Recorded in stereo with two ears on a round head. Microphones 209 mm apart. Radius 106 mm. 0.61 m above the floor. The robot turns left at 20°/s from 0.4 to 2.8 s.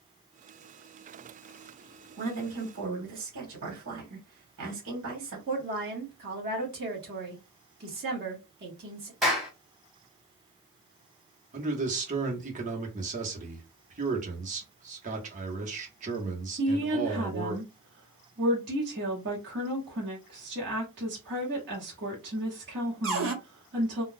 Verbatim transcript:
One of them came forward with a sketch of our flyer, asking by some... Port Lyon, Colorado Territory, December eighteen sixty. Under this stern economic necessity, Puritans, Scotch-Irish, Germans, and all were... were detailed by Colonel Quinnox to act as private escort to Miss Calhoun until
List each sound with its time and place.
2.2 s a woman speaking: 55° right (ahead or behind), 1.6 m; by 5.4 s 60° right (ahead or behind), 1.6 m
5.5 s a woman speaking: 45° right (ahead or behind), 1.5 m
9.2 s a clap: centre (ahead or behind), 1.5 m
11.5 s a man speaking: 35° right (ahead or behind), 1.1 m
16.6 s a woman speaking: 50° right (ahead or behind), 1.3 m
23.0 s a cupboard door: 65° right (ahead or behind), 1.7 m